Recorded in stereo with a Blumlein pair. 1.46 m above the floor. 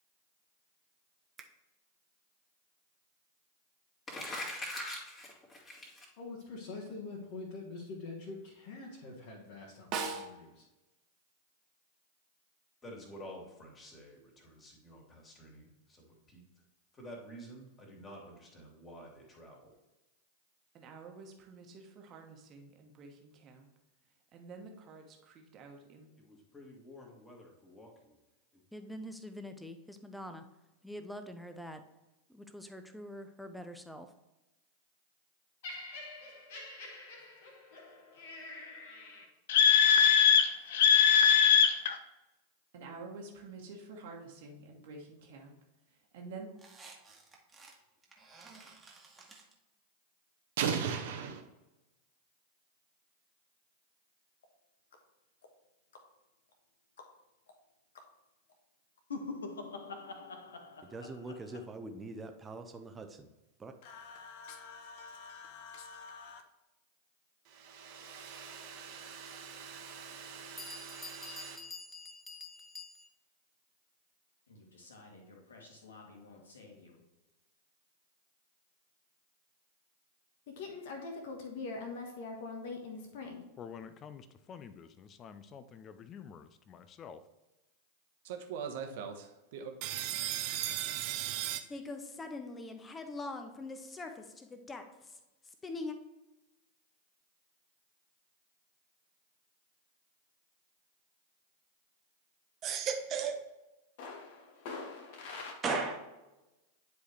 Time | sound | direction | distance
1.4 | a finger snap | 20° right | 0.9 m
4.1 | crumpling | 20° left | 2 m
6.2 | a man speaking | 50° left | 1.8 m
9.9 | a snare drum | 35° right | 1.2 m
12.8 | a man speaking | 20° left | 2.5 m
20.8 | a woman speaking | 30° right | 1.3 m
26.2 | a man speaking | 15° left | 2 m
28.7 | a woman speaking | straight ahead | 0.7 m
35.6 | laughter | 55° left | 2 m
39.5 | a scream | 55° left | 0.6 m
42.7 | a woman speaking | 55° right | 1.3 m
46.5 | a squeak | 15° right | 1.5 m
50.6 | an explosion | 55° right | 0.8 m
54.4 | ticking | 60° left | 1.2 m
59.1 | laughter | 70° left | 1.0 m
60.8 | a man speaking | 15° right | 0.8 m
63.8 | singing | 50° left | 0.8 m
67.5 | a hair dryer | 45° right | 1.1 m
70.6 | a bell | 10° left | 0.8 m
74.5 | a man speaking | 70° left | 2 m
80.5 | a woman speaking | 50° left | 1.4 m
83.6 | a man speaking | 30° left | 0.5 m
88.2 | a man speaking | 50° right | 1.1 m
89.8 | a bell | 45° right | 0.6 m
91.7 | a woman speaking | 15° left | 1.1 m
102.6 | a baby crying | 30° right | 0.8 m
104.0 | a pop | 50° left | 1.4 m
105.6 | a gunshot | 20° right | 1.4 m